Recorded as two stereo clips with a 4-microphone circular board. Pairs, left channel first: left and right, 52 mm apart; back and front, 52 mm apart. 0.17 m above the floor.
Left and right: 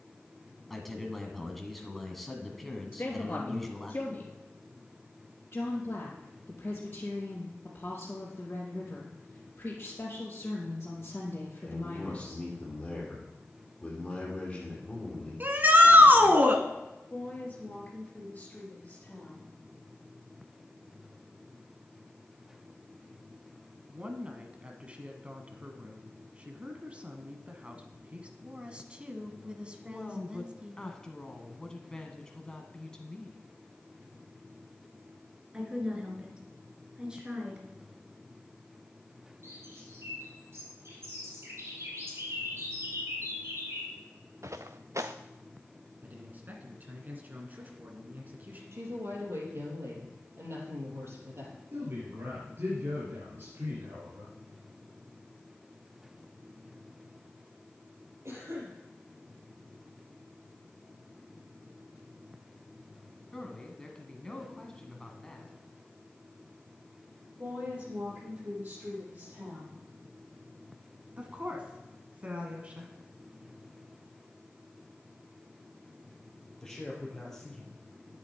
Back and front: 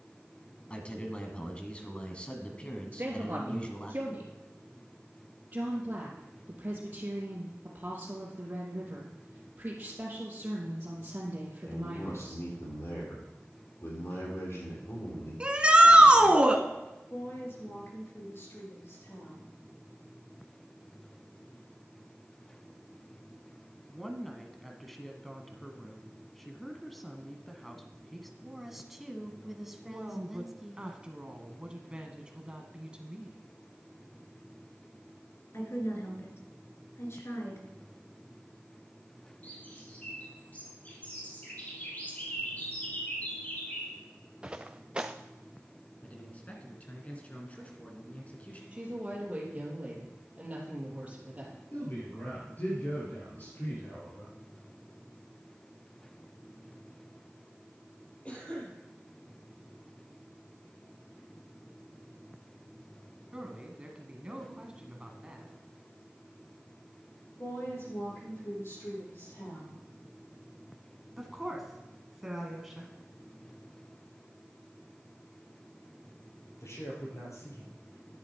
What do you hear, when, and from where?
0.7 s a man speaking: 175° left, 1.3 m
2.9 s a man speaking: 45° left, 3 m
5.5 s a woman speaking: 50° left, 2.5 m
11.7 s a man speaking: 155° left, 5 m
15.4 s a shout: 60° right, 1.3 m
17.1 s a woman speaking: 145° left, 3.5 m
23.9 s a woman speaking: 95° right, 1.1 m
28.4 s a woman speaking: 75° right, 1.0 m
29.8 s a woman speaking: 40° left, 1.1 m
35.5 s a woman speaking: 160° right, 2.5 m
39.4 s a bird: 120° right, 3.5 m
44.4 s footsteps: 70° right, 0.8 m
46.0 s a man speaking: 125° right, 1.9 m
48.7 s a woman speaking: 65° right, 3.5 m
51.7 s a man speaking: 130° right, 3.5 m
58.2 s a cough: 115° right, 4.5 m
63.3 s a man speaking: 35° left, 1.5 m
67.4 s a woman speaking: 145° right, 5 m
71.2 s a woman speaking: 75° right, 1.2 m
76.6 s a man speaking: 170° left, 3.5 m